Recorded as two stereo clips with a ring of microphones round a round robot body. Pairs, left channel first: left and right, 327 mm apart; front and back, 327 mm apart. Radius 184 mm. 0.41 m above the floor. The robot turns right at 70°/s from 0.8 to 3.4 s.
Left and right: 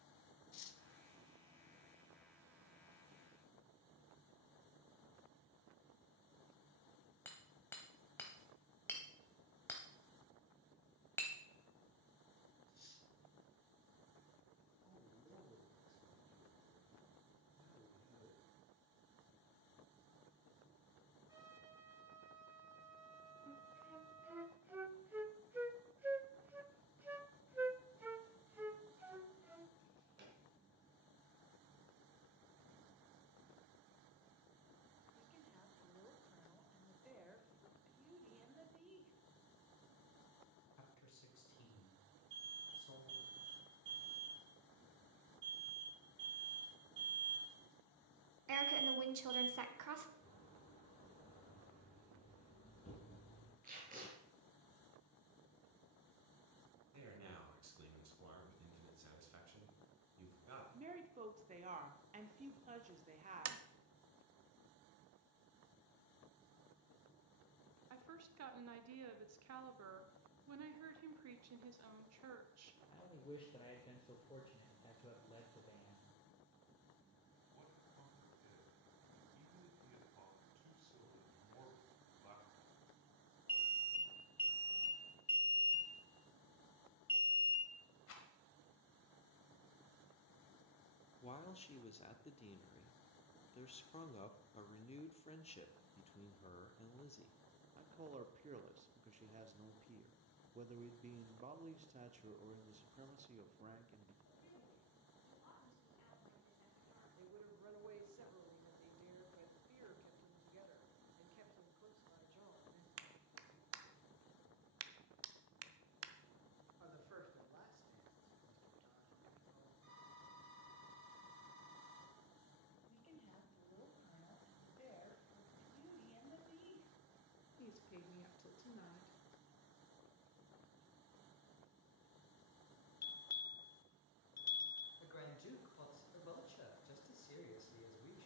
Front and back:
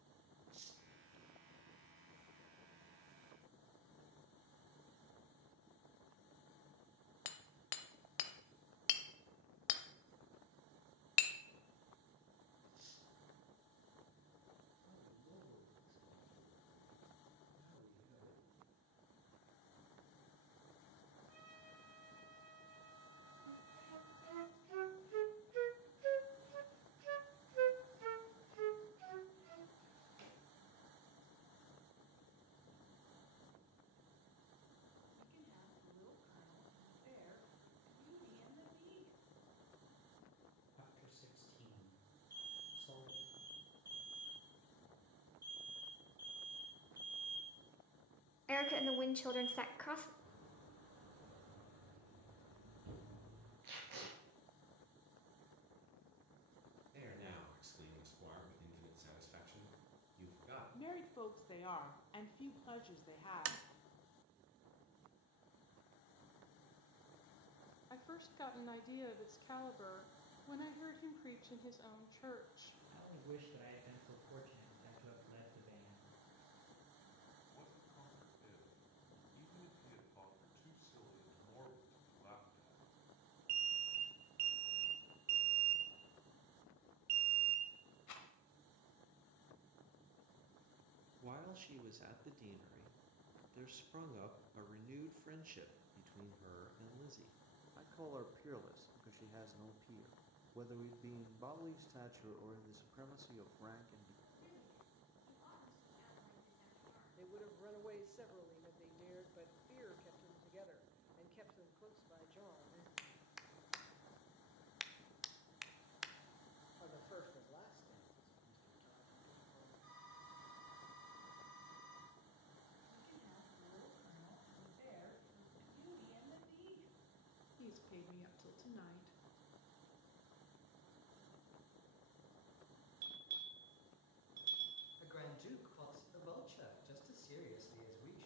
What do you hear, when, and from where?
0.5 s cutlery clinking: 110° left, 0.8 m
7.2 s hammering: 5° left, 0.8 m
12.7 s cutlery clinking: 150° left, 3.5 m
14.8 s a man speaking: 165° right, 6 m
21.3 s a trumpet: 170° right, 4 m
23.5 s a flute: 175° right, 0.5 m
29.8 s a drawer: 150° right, 3.5 m
35.1 s a woman speaking: straight behind, 2 m
40.8 s a man speaking: 70° left, 2 m
42.3 s an alarm: 120° right, 7 m
48.5 s a woman speaking: 85° right, 1.2 m
50.2 s a door slam: 160° left, 3.5 m
53.6 s tape being pulled: 155° right, 4.5 m
56.9 s a man speaking: 120° right, 2.5 m
60.7 s a woman speaking: 55° right, 0.9 m
63.5 s tapping: 130° right, 0.8 m
67.9 s a woman speaking: 75° right, 1.1 m
72.9 s a man speaking: 160° left, 1.4 m
77.5 s a man speaking: 80° right, 3 m
83.5 s an alarm: 165° left, 0.8 m
88.1 s a rattle: 40° left, 1.3 m
91.2 s a man speaking: 145° left, 0.8 m
97.8 s a man speaking: 115° right, 0.8 m
104.2 s a woman speaking: 45° left, 2.5 m
107.2 s a woman speaking: 90° right, 1.2 m
113.0 s a clap: 90° right, 0.7 m
116.8 s a man speaking: 70° right, 1.8 m
119.8 s a phone ringing: 130° right, 6.5 m
122.9 s a woman speaking: 160° left, 2.5 m
127.6 s a woman speaking: 40° left, 1.0 m
133.0 s a bell: 130° left, 1.8 m
135.0 s a man speaking: 45° left, 1.8 m